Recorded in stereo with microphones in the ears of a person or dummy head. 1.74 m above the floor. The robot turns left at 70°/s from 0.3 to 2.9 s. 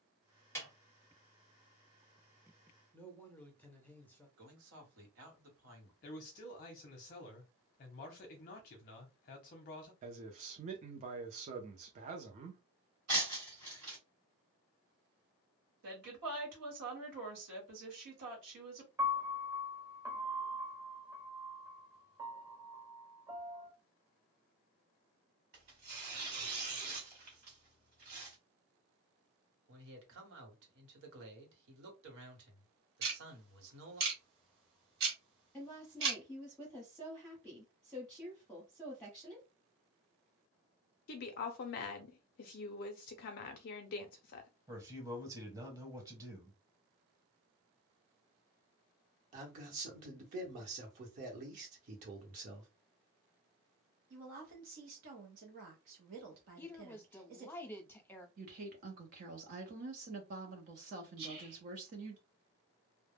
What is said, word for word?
Going softly out of the pine. There was still ice in the cellar, and Marfa Ignatyevna had some brought up. As if smitten by a sudden spasm, said goodbye to us on her doorstep as if she thought she was a... When he had come out into the glade, he looked around him. The sun was no longer... And last night he was with us so happy, so cheerful, so affectionate. He'd be awful mad if you was to come out here and dance with us. For a few moments he did not know what to do. I've got something to defend myself with at least, he told himself. You will often see stones and rocks riddled by Peter the Peter was delighted it... to air. You'd hate Uncle Carol's idleness and abominable self-indulgence worse than you...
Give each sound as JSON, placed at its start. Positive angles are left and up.
{"t": 0.6, "sound": "a snare drum", "side_deg": 15, "distance_m": 1.1}
{"t": 2.9, "sound": "a man speaking", "side_deg": 5, "distance_m": 0.6}
{"t": 4.4, "sound": "a man speaking", "side_deg": -65, "distance_m": 1.2}
{"t": 6.0, "sound": "a man speaking", "side_deg": 40, "distance_m": 0.7}
{"t": 10.0, "sound": "a man speaking", "side_deg": -40, "distance_m": 0.5}
{"t": 13.1, "sound": "breaking glass", "side_deg": -45, "distance_m": 1.9}
{"t": 15.8, "sound": "a woman speaking", "side_deg": -55, "distance_m": 1.2}
{"t": 19.0, "sound": "a piano", "side_deg": -15, "distance_m": 0.7}
{"t": 25.5, "sound": "tearing paper", "side_deg": -45, "distance_m": 1.8}
{"t": 29.7, "sound": "a man speaking", "side_deg": -70, "distance_m": 1.2}
{"t": 33.0, "sound": "ticking", "side_deg": -60, "distance_m": 1.4}
{"t": 35.5, "sound": "a woman speaking", "side_deg": 5, "distance_m": 0.8}
{"t": 41.1, "sound": "a woman speaking", "side_deg": 40, "distance_m": 0.5}
{"t": 44.7, "sound": "a man speaking", "side_deg": -15, "distance_m": 1.1}
{"t": 49.3, "sound": "a man speaking", "side_deg": -45, "distance_m": 1.0}
{"t": 54.1, "sound": "a woman speaking", "side_deg": -50, "distance_m": 0.7}
{"t": 56.6, "sound": "a woman speaking", "side_deg": 10, "distance_m": 0.7}
{"t": 58.4, "sound": "a woman speaking", "side_deg": -45, "distance_m": 0.8}
{"t": 61.2, "sound": "whispering", "side_deg": -60, "distance_m": 1.2}